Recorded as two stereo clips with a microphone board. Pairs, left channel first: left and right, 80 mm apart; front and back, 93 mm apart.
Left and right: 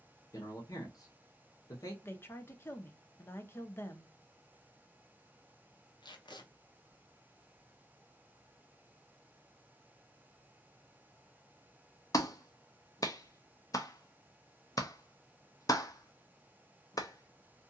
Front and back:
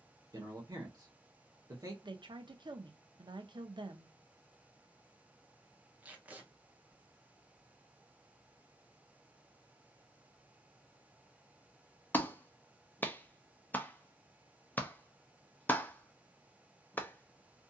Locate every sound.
0.3 s a man speaking: 135° left, 0.8 m
2.0 s a woman speaking: 150° left, 0.7 m
6.0 s tape being pulled: 105° left, 0.7 m
12.1 s a clap: 65° left, 0.6 m